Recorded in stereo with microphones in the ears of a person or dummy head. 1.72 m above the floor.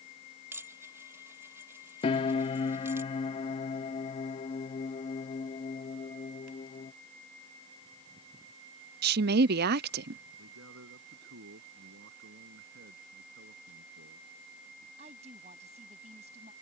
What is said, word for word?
She may be acting. They gathered up the tool and walked along the hedge to the telephone pole. I do want to see the Venus de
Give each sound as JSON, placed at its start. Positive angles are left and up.
{"t": 0.5, "sound": "dishes clattering", "side_deg": -15}
{"t": 2.0, "sound": "a piano", "side_deg": 30}
{"t": 9.0, "sound": "a woman speaking", "side_deg": -55}
{"t": 10.3, "sound": "a man speaking", "side_deg": -85}
{"t": 15.0, "sound": "a woman speaking", "side_deg": -35}